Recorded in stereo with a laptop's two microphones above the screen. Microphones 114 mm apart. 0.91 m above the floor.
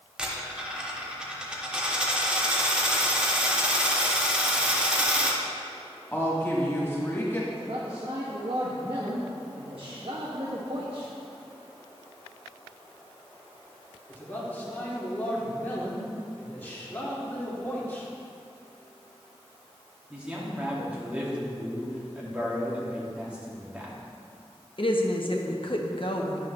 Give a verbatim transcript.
I'll give you three. Get right side Lord Melon with a sharp little voice. It's about the sign of Lord Melon with a sharp little voice. These young rabbits lived and grew and burrowed and made nests in the back. It isn't as if we couldn't go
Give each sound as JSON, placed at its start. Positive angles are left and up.
{"t": 0.2, "sound": "a dropped coin", "side_deg": -10, "distance_m": 0.9}
{"t": 6.1, "sound": "a woman speaking", "side_deg": 20, "distance_m": 1.4}
{"t": 7.5, "sound": "a man speaking", "side_deg": -60, "distance_m": 1.0}
{"t": 14.1, "sound": "a man speaking", "side_deg": 20, "distance_m": 3.0}
{"t": 20.1, "sound": "a man speaking", "side_deg": -10, "distance_m": 2.0}
{"t": 24.8, "sound": "a woman speaking", "side_deg": 55, "distance_m": 0.9}